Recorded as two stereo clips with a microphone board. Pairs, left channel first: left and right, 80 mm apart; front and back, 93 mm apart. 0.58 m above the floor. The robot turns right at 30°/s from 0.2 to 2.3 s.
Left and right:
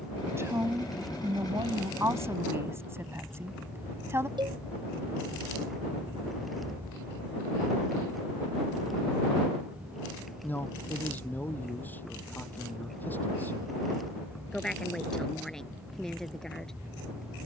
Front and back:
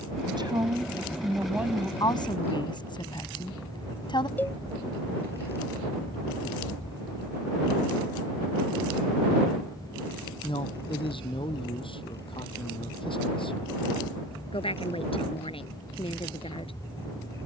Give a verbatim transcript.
The tone and the warning will also raise, said Patsy. Tell them... No, it is no use your cocking your pistols. Go back and wait till morning, commanded the guard.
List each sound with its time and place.
0.3 s a woman speaking: 150° right; by 1.9 s 100° right
2.0 s a woman speaking: 40° right; by 4.3 s 30° right
4.4 s a cowbell: 70° right
10.4 s a man speaking: 25° left
14.5 s a woman speaking: 5° left